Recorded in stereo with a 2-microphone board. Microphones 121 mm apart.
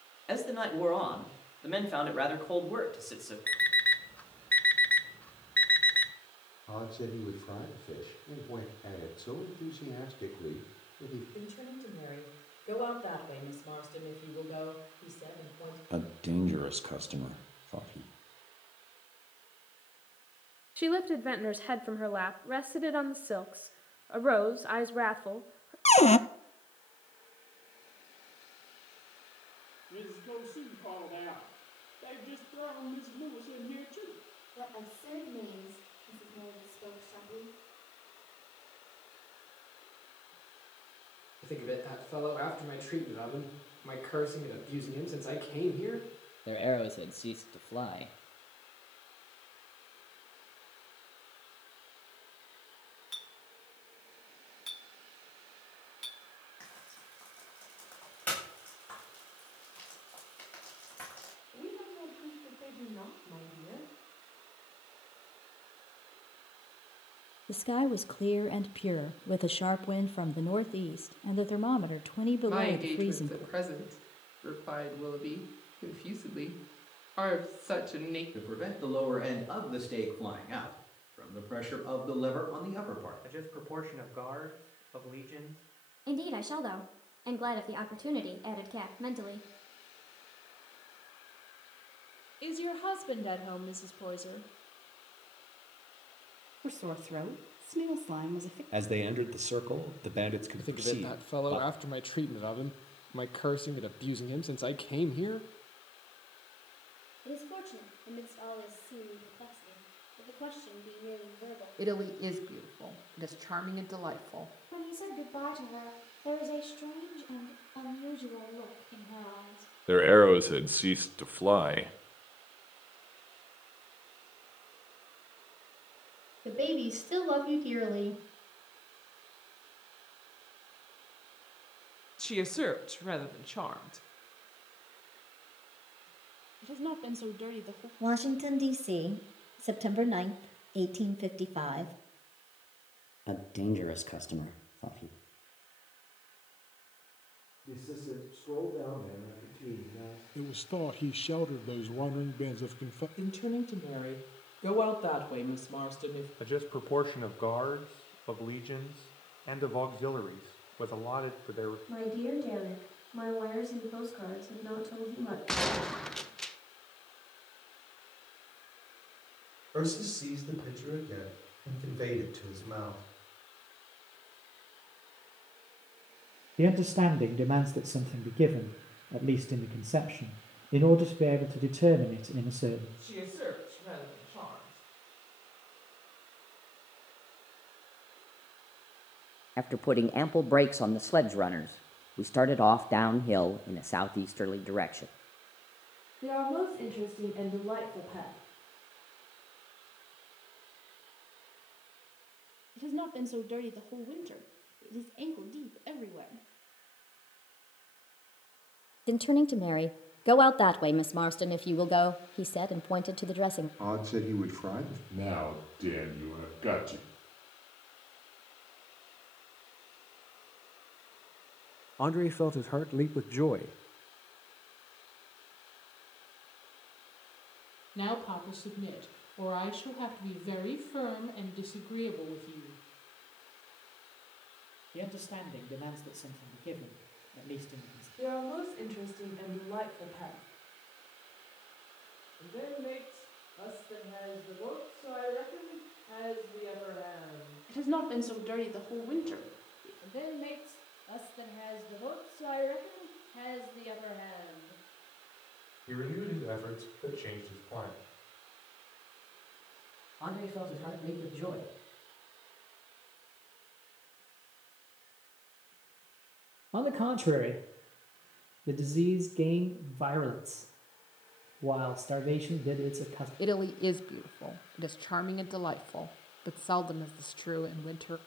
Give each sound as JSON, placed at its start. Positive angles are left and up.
{"t": 0.3, "sound": "a man speaking", "side_deg": 0, "distance_m": 4.0}
{"t": 3.5, "sound": "an alarm clock", "side_deg": 10, "distance_m": 0.8}
{"t": 6.7, "sound": "a man speaking", "side_deg": 35, "distance_m": 4.0}
{"t": 11.3, "sound": "a woman speaking", "side_deg": 80, "distance_m": 4.5}
{"t": 15.9, "sound": "a man speaking", "side_deg": -60, "distance_m": 1.4}
{"t": 20.8, "sound": "a woman speaking", "side_deg": -15, "distance_m": 0.9}
{"t": 25.9, "sound": "a cupboard door", "side_deg": 65, "distance_m": 0.6}
{"t": 29.9, "sound": "a woman speaking", "side_deg": 85, "distance_m": 5.0}
{"t": 34.5, "sound": "a woman speaking", "side_deg": 20, "distance_m": 7.5}
{"t": 41.4, "sound": "a man speaking", "side_deg": 20, "distance_m": 6.5}
{"t": 46.5, "sound": "a man speaking", "side_deg": 55, "distance_m": 0.8}
{"t": 53.1, "sound": "a clink", "side_deg": 0, "distance_m": 2.0}
{"t": 56.6, "sound": "frying", "side_deg": 10, "distance_m": 8.5}
{"t": 61.5, "sound": "a woman speaking", "side_deg": 5, "distance_m": 6.0}
{"t": 67.5, "sound": "a woman speaking", "side_deg": 55, "distance_m": 0.8}
{"t": 72.5, "sound": "a woman speaking", "side_deg": -5, "distance_m": 3.5}
{"t": 78.3, "sound": "a man speaking", "side_deg": -5, "distance_m": 3.5}
{"t": 83.2, "sound": "a man speaking", "side_deg": -20, "distance_m": 3.5}
{"t": 86.1, "sound": "a woman speaking", "side_deg": -35, "distance_m": 2.5}
{"t": 92.4, "sound": "a woman speaking", "side_deg": 50, "distance_m": 2.0}
{"t": 96.6, "sound": "a woman speaking", "side_deg": -90, "distance_m": 1.5}
{"t": 98.7, "sound": "a man speaking", "side_deg": -70, "distance_m": 1.2}
{"t": 100.6, "sound": "a man speaking", "side_deg": 45, "distance_m": 0.8}
{"t": 107.2, "sound": "a woman speaking", "side_deg": 70, "distance_m": 4.0}
{"t": 111.8, "sound": "a woman speaking", "side_deg": -30, "distance_m": 1.7}
{"t": 114.7, "sound": "a woman speaking", "side_deg": 45, "distance_m": 4.0}
{"t": 119.9, "sound": "a man speaking", "side_deg": -15, "distance_m": 0.9}
{"t": 126.5, "sound": "a woman speaking", "side_deg": -80, "distance_m": 2.5}
{"t": 132.2, "sound": "a woman speaking", "side_deg": 5, "distance_m": 1.0}
{"t": 136.6, "sound": "a woman speaking", "side_deg": -60, "distance_m": 1.4}
{"t": 138.0, "sound": "a woman speaking", "side_deg": -65, "distance_m": 1.8}
{"t": 143.3, "sound": "a man speaking", "side_deg": 80, "distance_m": 1.3}
{"t": 147.7, "sound": "a man speaking", "side_deg": 35, "distance_m": 4.5}
{"t": 150.3, "sound": "a man speaking", "side_deg": 55, "distance_m": 0.9}
{"t": 153.2, "sound": "a woman speaking", "side_deg": 65, "distance_m": 2.5}
{"t": 156.4, "sound": "a man speaking", "side_deg": 45, "distance_m": 1.4}
{"t": 161.9, "sound": "a woman speaking", "side_deg": 0, "distance_m": 8.5}
{"t": 165.5, "sound": "a gunshot", "side_deg": 5, "distance_m": 1.1}
{"t": 169.7, "sound": "a man speaking", "side_deg": -30, "distance_m": 7.0}
{"t": 176.6, "sound": "a man speaking", "side_deg": -80, "distance_m": 1.2}
{"t": 183.0, "sound": "a woman speaking", "side_deg": -20, "distance_m": 7.0}
{"t": 189.6, "sound": "a man speaking", "side_deg": 20, "distance_m": 0.5}
{"t": 196.2, "sound": "a woman speaking", "side_deg": -10, "distance_m": 4.0}
{"t": 202.8, "sound": "a woman speaking", "side_deg": -70, "distance_m": 2.0}
{"t": 209.1, "sound": "a woman speaking", "side_deg": 50, "distance_m": 0.8}
{"t": 213.8, "sound": "a man speaking", "side_deg": -25, "distance_m": 2.5}
{"t": 215.1, "sound": "a man speaking", "side_deg": -45, "distance_m": 3.5}
{"t": 222.0, "sound": "a man speaking", "side_deg": 20, "distance_m": 0.6}
{"t": 227.9, "sound": "a woman speaking", "side_deg": 50, "distance_m": 3.0}
{"t": 234.9, "sound": "a man speaking", "side_deg": 75, "distance_m": 3.0}
{"t": 238.2, "sound": "a woman speaking", "side_deg": -5, "distance_m": 7.0}
{"t": 242.4, "sound": "a woman speaking", "side_deg": 20, "distance_m": 4.5}
{"t": 247.7, "sound": "a woman speaking", "side_deg": 5, "distance_m": 4.0}
{"t": 250.0, "sound": "a woman speaking", "side_deg": 75, "distance_m": 2.5}
{"t": 255.9, "sound": "a man speaking", "side_deg": 25, "distance_m": 7.0}
{"t": 260.2, "sound": "a man speaking", "side_deg": -10, "distance_m": 10.0}
{"t": 266.7, "sound": "a man speaking", "side_deg": -65, "distance_m": 1.2}
{"t": 273.4, "sound": "a woman speaking", "side_deg": 40, "distance_m": 0.7}